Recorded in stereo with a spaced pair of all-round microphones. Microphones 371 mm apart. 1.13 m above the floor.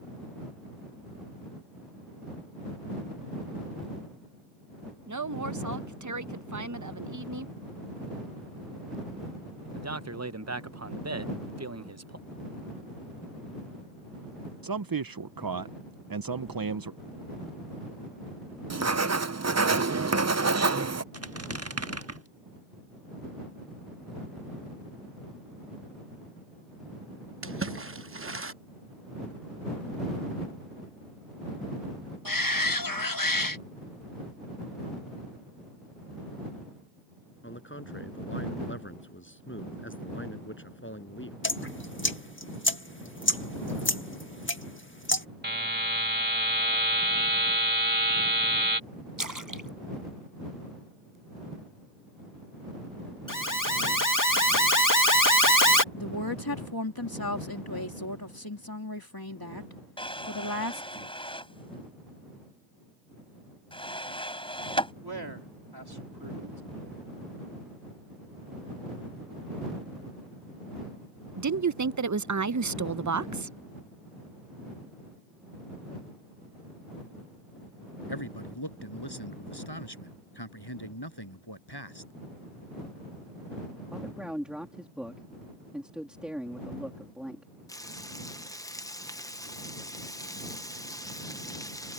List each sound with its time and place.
5.1 s a woman speaking: 50° right (ahead or behind)
9.7 s a man speaking: 40° right (ahead or behind)
14.6 s a man speaking: 60° right (ahead or behind)
18.7 s writing: 40° right (ahead or behind)
21.1 s a squeak: 40° right (ahead or behind)
27.4 s a splash: 35° right (ahead or behind)
32.2 s a shout: 60° left (ahead or behind)
37.4 s a man speaking: 30° left (ahead or behind)
41.4 s dripping: 30° left (ahead or behind)
45.4 s a buzzer: 25° right (ahead or behind)
49.2 s a splash: 55° right (ahead or behind)
53.3 s an alarm: 55° left (ahead or behind)
55.9 s a woman speaking: 65° left (ahead or behind)
60.0 s a drawer: 15° left (ahead or behind)
65.0 s a man speaking: 75° right (ahead or behind)
71.4 s a woman speaking: 50° right (ahead or behind)
78.1 s a man speaking: 90° left
83.9 s a man speaking: 5° right (ahead or behind)
87.7 s frying: 10° left (ahead or behind)